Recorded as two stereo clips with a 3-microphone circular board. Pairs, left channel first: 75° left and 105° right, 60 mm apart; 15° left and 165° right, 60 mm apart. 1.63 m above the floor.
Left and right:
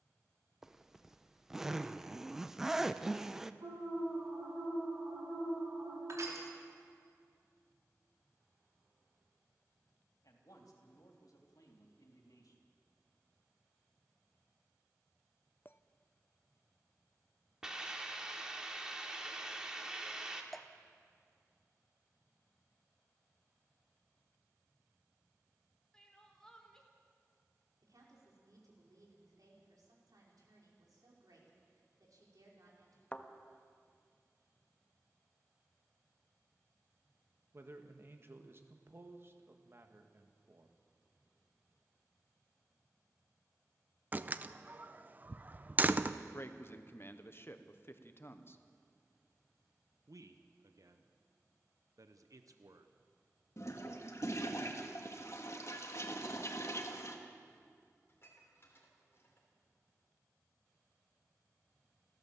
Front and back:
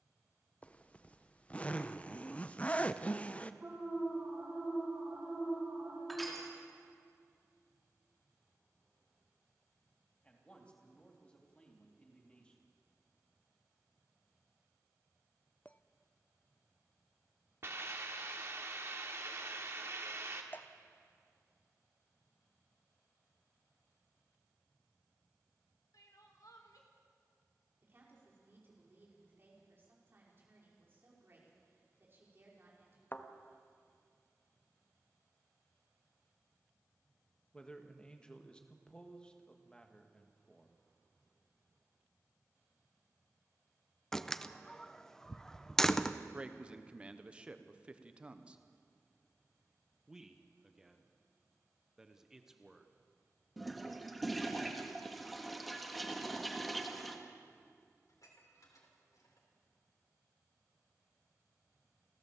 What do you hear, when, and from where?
0.6 s a zipper: 30° right, 0.6 m
3.6 s an alarm: 100° right, 9 m
6.1 s crushing: 75° right, 3.5 m
10.2 s a man speaking: 85° left, 3 m
15.7 s a clink: 65° left, 0.5 m
17.6 s a hiss: straight behind, 1.6 m
20.5 s dripping: 10° right, 0.5 m
25.9 s crying: 5° right, 2 m
27.8 s a woman speaking: 115° right, 5 m
33.1 s a thud: 20° left, 1.1 m
37.5 s a man speaking: 60° right, 1.6 m
44.1 s a door slam: 60° right, 0.6 m
46.3 s a man speaking: 125° left, 1.2 m
50.1 s a man speaking: 85° right, 1.0 m
53.6 s a toilet flushing: 105° left, 1.7 m
58.1 s dishes clattering: 30° left, 3 m